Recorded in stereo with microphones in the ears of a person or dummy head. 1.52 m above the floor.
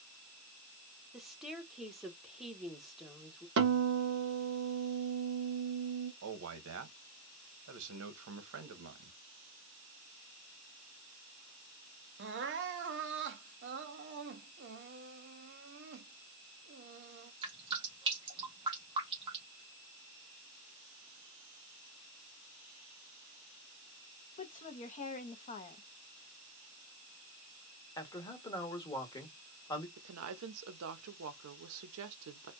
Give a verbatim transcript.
The staircase of paving stones. Oh, why that? That is a note from a friend of mine. Put some of your hair in the fire. After half an hour's walking, on the, the connivance of Doctor Walker was suggested by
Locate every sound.
1.1 s a woman speaking: 5° left (ahead or behind), 1.0 m
3.6 s a guitar: 60° right (ahead or behind), 1.0 m
6.2 s a man speaking: 70° right (ahead or behind), 1.1 m
12.2 s crying: 60° right (ahead or behind), 0.5 m
17.4 s dripping: 20° right (ahead or behind), 1.3 m
24.4 s a woman speaking: 30° left (ahead or behind), 0.7 m
28.0 s a man speaking: 15° left (ahead or behind), 1.3 m
30.0 s a woman speaking: 85° right, 0.8 m